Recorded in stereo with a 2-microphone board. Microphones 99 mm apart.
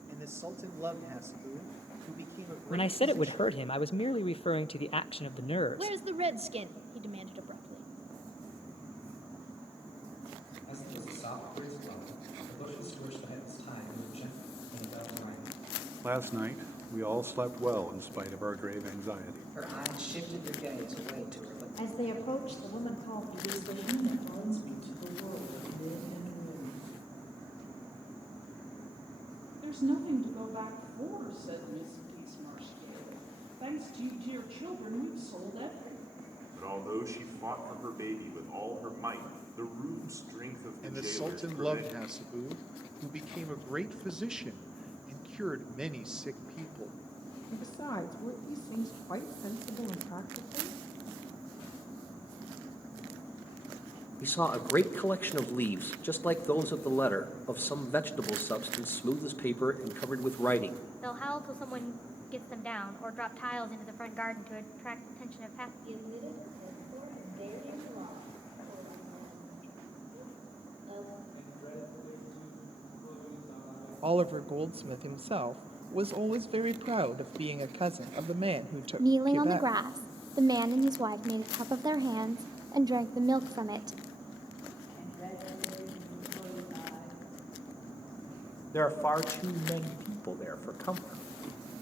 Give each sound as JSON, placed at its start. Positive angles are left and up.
{"t": 0.1, "sound": "a man speaking", "side_deg": -25, "distance_m": 1.6}
{"t": 2.7, "sound": "a man speaking", "side_deg": 65, "distance_m": 0.6}
{"t": 5.8, "sound": "a woman speaking", "side_deg": -75, "distance_m": 0.9}
{"t": 10.7, "sound": "a man speaking", "side_deg": 85, "distance_m": 9.0}
{"t": 16.0, "sound": "a man speaking", "side_deg": -20, "distance_m": 0.9}
{"t": 19.6, "sound": "a man speaking", "side_deg": -10, "distance_m": 8.0}
{"t": 21.8, "sound": "a woman speaking", "side_deg": 75, "distance_m": 2.0}
{"t": 23.3, "sound": "a woman speaking", "side_deg": 80, "distance_m": 6.5}
{"t": 29.6, "sound": "a woman speaking", "side_deg": -65, "distance_m": 3.5}
{"t": 36.6, "sound": "a man speaking", "side_deg": -30, "distance_m": 3.5}
{"t": 40.8, "sound": "a man speaking", "side_deg": -5, "distance_m": 1.2}
{"t": 47.5, "sound": "a woman speaking", "side_deg": 35, "distance_m": 1.3}
{"t": 54.2, "sound": "a man speaking", "side_deg": 20, "distance_m": 1.2}
{"t": 61.0, "sound": "a woman speaking", "side_deg": 10, "distance_m": 1.5}
{"t": 65.8, "sound": "a woman speaking", "side_deg": -75, "distance_m": 6.5}
{"t": 71.3, "sound": "a woman speaking", "side_deg": 60, "distance_m": 6.5}
{"t": 74.0, "sound": "a woman speaking", "side_deg": -65, "distance_m": 0.8}
{"t": 79.0, "sound": "a woman speaking", "side_deg": -40, "distance_m": 0.8}
{"t": 85.0, "sound": "a woman speaking", "side_deg": 25, "distance_m": 5.5}
{"t": 88.7, "sound": "a man speaking", "side_deg": 25, "distance_m": 1.4}